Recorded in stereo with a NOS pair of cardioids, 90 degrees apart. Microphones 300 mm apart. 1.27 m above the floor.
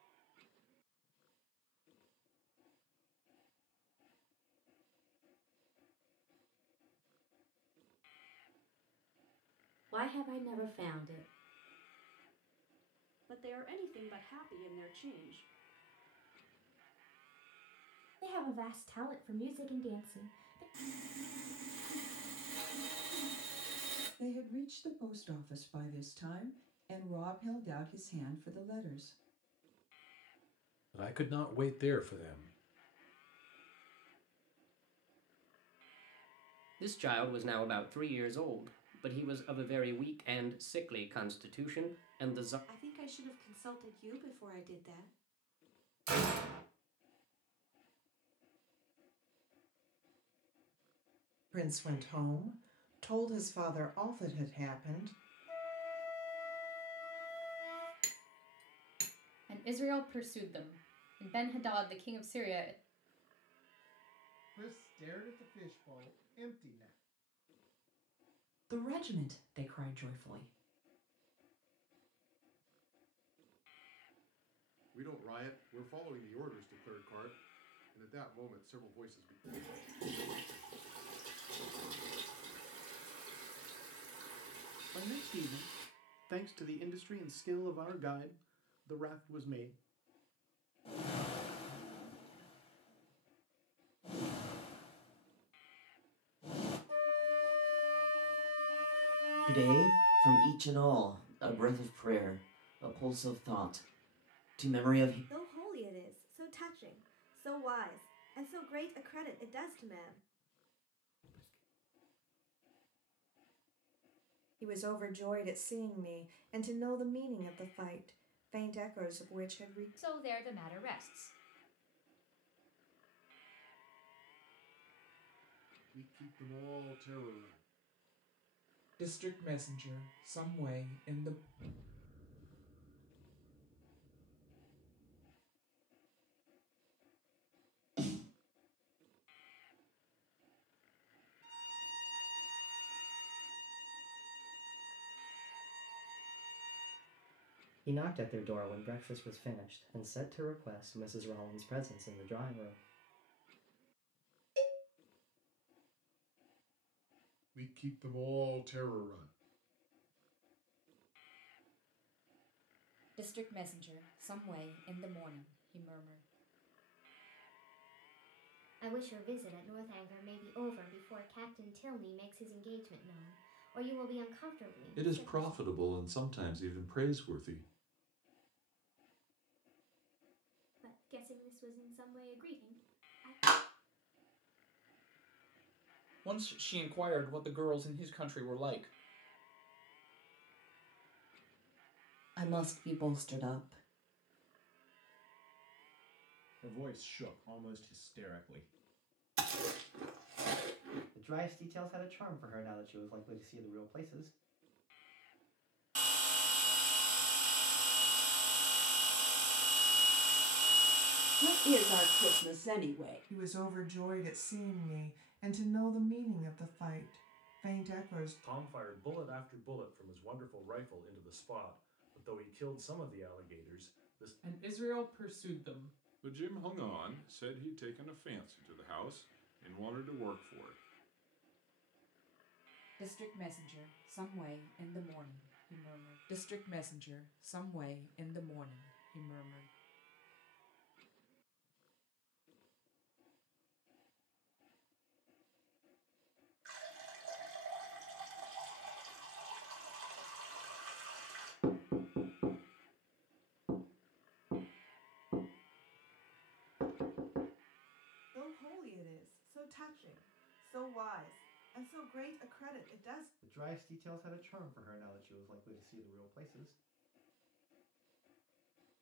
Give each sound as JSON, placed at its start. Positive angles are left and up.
{"t": 9.9, "sound": "a woman speaking", "azimuth_deg": -45, "distance_m": 0.9}
{"t": 13.3, "sound": "a woman speaking", "azimuth_deg": -50, "distance_m": 0.8}
{"t": 18.2, "sound": "a woman speaking", "azimuth_deg": -40, "distance_m": 1.1}
{"t": 20.7, "sound": "sawing", "azimuth_deg": -45, "distance_m": 0.7}
{"t": 24.2, "sound": "a woman speaking", "azimuth_deg": -60, "distance_m": 1.1}
{"t": 30.9, "sound": "a man speaking", "azimuth_deg": 45, "distance_m": 0.5}
{"t": 36.8, "sound": "a man speaking", "azimuth_deg": -65, "distance_m": 0.6}
{"t": 42.7, "sound": "a woman speaking", "azimuth_deg": -65, "distance_m": 0.9}
{"t": 46.1, "sound": "a gunshot", "azimuth_deg": -70, "distance_m": 0.9}
{"t": 51.5, "sound": "a woman speaking", "azimuth_deg": -30, "distance_m": 0.7}
{"t": 55.5, "sound": "a flute", "azimuth_deg": 10, "distance_m": 0.6}
{"t": 58.0, "sound": "hammering", "azimuth_deg": -35, "distance_m": 1.2}
{"t": 59.5, "sound": "a woman speaking", "azimuth_deg": -20, "distance_m": 0.7}
{"t": 64.6, "sound": "a woman speaking", "azimuth_deg": -40, "distance_m": 1.2}
{"t": 68.7, "sound": "a woman speaking", "azimuth_deg": -40, "distance_m": 1.0}
{"t": 74.9, "sound": "a man speaking", "azimuth_deg": -50, "distance_m": 0.8}
{"t": 79.4, "sound": "a toilet flushing", "azimuth_deg": -50, "distance_m": 1.0}
{"t": 84.9, "sound": "a man speaking", "azimuth_deg": -55, "distance_m": 0.6}
{"t": 90.8, "sound": "a whoosh", "azimuth_deg": 20, "distance_m": 0.5}
{"t": 96.9, "sound": "a flute", "azimuth_deg": -20, "distance_m": 0.9}
{"t": 99.5, "sound": "a man speaking", "azimuth_deg": -70, "distance_m": 1.0}
{"t": 105.3, "sound": "a woman speaking", "azimuth_deg": -35, "distance_m": 0.6}
{"t": 111.2, "sound": "whispering", "azimuth_deg": 60, "distance_m": 0.6}
{"t": 114.6, "sound": "a woman speaking", "azimuth_deg": -30, "distance_m": 0.7}
{"t": 120.0, "sound": "a woman speaking", "azimuth_deg": 70, "distance_m": 0.6}
{"t": 125.9, "sound": "a man speaking", "azimuth_deg": -55, "distance_m": 0.5}
{"t": 129.0, "sound": "a woman speaking", "azimuth_deg": -35, "distance_m": 0.7}
{"t": 131.4, "sound": "an explosion", "azimuth_deg": -25, "distance_m": 0.6}
{"t": 138.0, "sound": "a snare drum", "azimuth_deg": -25, "distance_m": 0.8}
{"t": 141.4, "sound": "a violin", "azimuth_deg": -70, "distance_m": 1.0}
{"t": 147.9, "sound": "a man speaking", "azimuth_deg": -25, "distance_m": 0.6}
{"t": 154.6, "sound": "a cowbell", "azimuth_deg": -30, "distance_m": 1.0}
{"t": 157.6, "sound": "a man speaking", "azimuth_deg": -40, "distance_m": 0.9}
{"t": 163.2, "sound": "a woman speaking", "azimuth_deg": -20, "distance_m": 0.6}
{"t": 168.8, "sound": "a woman speaking", "azimuth_deg": -45, "distance_m": 1.1}
{"t": 175.0, "sound": "a man speaking", "azimuth_deg": -50, "distance_m": 0.8}
{"t": 180.8, "sound": "a woman speaking", "azimuth_deg": -40, "distance_m": 0.8}
{"t": 183.4, "sound": "a clap", "azimuth_deg": -30, "distance_m": 1.0}
{"t": 186.2, "sound": "a man speaking", "azimuth_deg": -20, "distance_m": 0.6}
{"t": 192.4, "sound": "a woman speaking", "azimuth_deg": -20, "distance_m": 0.7}
{"t": 196.6, "sound": "a man speaking", "azimuth_deg": -40, "distance_m": 1.1}
{"t": 199.4, "sound": "chewing", "azimuth_deg": -45, "distance_m": 0.7}
{"t": 201.2, "sound": "a man speaking", "azimuth_deg": -70, "distance_m": 1.1}
{"t": 205.9, "sound": "a bell", "azimuth_deg": -25, "distance_m": 0.7}
{"t": 211.4, "sound": "a woman speaking", "azimuth_deg": -20, "distance_m": 0.8}
{"t": 213.3, "sound": "a woman speaking", "azimuth_deg": -35, "distance_m": 1.2}
{"t": 218.4, "sound": "a man speaking", "azimuth_deg": -45, "distance_m": 0.9}
{"t": 224.4, "sound": "a woman speaking", "azimuth_deg": -65, "distance_m": 1.1}
{"t": 226.2, "sound": "a man speaking", "azimuth_deg": -50, "distance_m": 0.6}
{"t": 233.0, "sound": "a woman speaking", "azimuth_deg": -5, "distance_m": 0.6}
{"t": 236.3, "sound": "a woman speaking", "azimuth_deg": 45, "distance_m": 0.6}
{"t": 246.7, "sound": "a running tap", "azimuth_deg": -50, "distance_m": 0.8}
{"t": 251.6, "sound": "knocking", "azimuth_deg": -30, "distance_m": 1.1}
{"t": 258.3, "sound": "a woman speaking", "azimuth_deg": -60, "distance_m": 1.0}
{"t": 263.4, "sound": "a man speaking", "azimuth_deg": -50, "distance_m": 1.1}